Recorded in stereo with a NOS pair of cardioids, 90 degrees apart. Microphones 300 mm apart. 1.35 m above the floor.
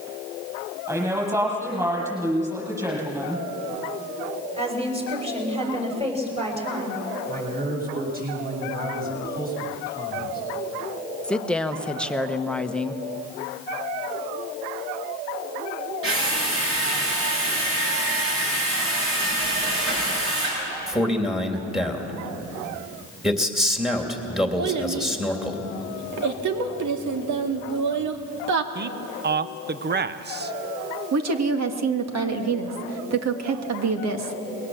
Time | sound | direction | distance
0.9 | a woman speaking | 10° right | 8.5 m
4.6 | a woman speaking | 20° right | 5.5 m
7.3 | a man speaking | 30° right | 7.5 m
11.2 | a woman speaking | 5° left | 1.2 m
16.0 | a drill | 40° right | 9.5 m
20.9 | a man speaking | straight ahead | 3 m
24.6 | a child speaking | 65° right | 2 m
28.8 | a man speaking | 35° right | 1.0 m
31.1 | a woman speaking | 55° right | 2 m